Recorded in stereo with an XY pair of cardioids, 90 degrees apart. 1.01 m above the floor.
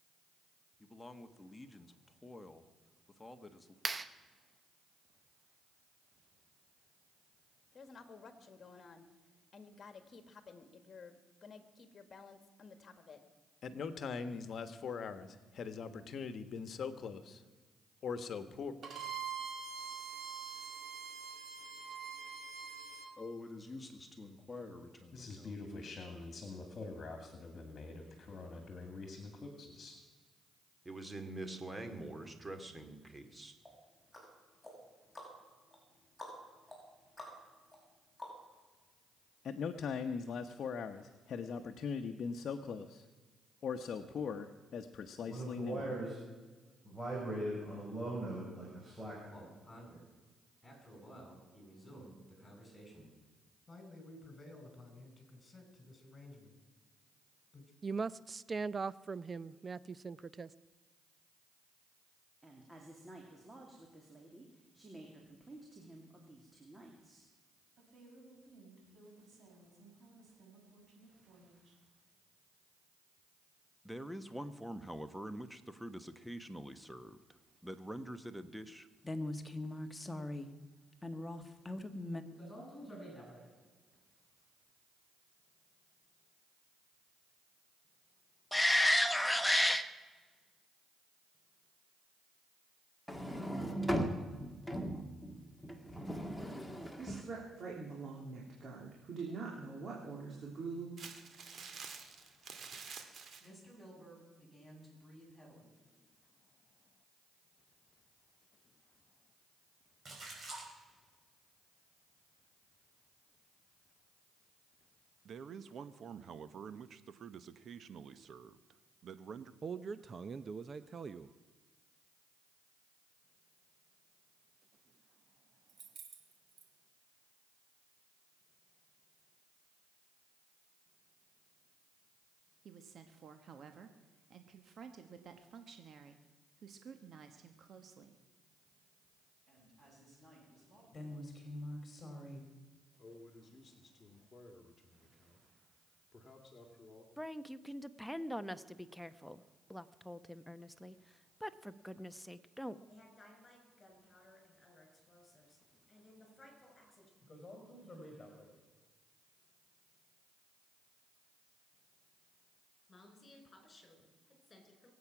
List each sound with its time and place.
0.8 s a man speaking: 20° left, 1.4 m
3.9 s a clap: 25° right, 0.9 m
7.8 s a woman speaking: 50° left, 1.8 m
13.6 s a man speaking: 60° left, 1.2 m
18.8 s a violin: 55° right, 3.5 m
23.2 s a man speaking: 25° left, 1.8 m
25.1 s a man speaking: 45° left, 2.5 m
30.9 s a man speaking: 20° right, 2.5 m
33.6 s ticking: 10° left, 6 m
39.5 s a man speaking: 60° left, 0.9 m
45.3 s a man speaking: 15° right, 6 m
49.3 s a man speaking: 15° left, 8.5 m
53.7 s a man speaking: 35° left, 5 m
57.8 s a woman speaking: 30° right, 0.6 m
62.4 s a woman speaking: 15° right, 2.5 m
67.8 s a woman speaking: 60° right, 7 m
73.8 s a man speaking: straight ahead, 1.1 m
79.0 s a woman speaking: 20° left, 1.5 m
82.3 s a man speaking: 30° left, 8.5 m
88.5 s a shout: 10° left, 1.3 m
93.1 s a sliding door: 5° left, 1.8 m
97.0 s a woman speaking: 50° right, 3 m
101.0 s crumpling: 55° right, 2.0 m
103.4 s a woman speaking: 5° left, 9 m
110.0 s a splash: 40° right, 5.5 m
115.2 s a man speaking: 60° right, 1.0 m
119.6 s a man speaking: 40° right, 0.6 m
125.7 s keys jangling: 60° right, 1.9 m
132.7 s a woman speaking: 55° right, 1.3 m
139.5 s a woman speaking: 25° right, 8.5 m
140.9 s a woman speaking: 35° left, 3.5 m
143.0 s a man speaking: 30° left, 2.5 m
147.2 s a woman speaking: 5° left, 0.8 m
152.9 s a woman speaking: 30° left, 6.5 m
157.2 s a man speaking: 30° left, 4.5 m
162.9 s a woman speaking: 35° left, 5 m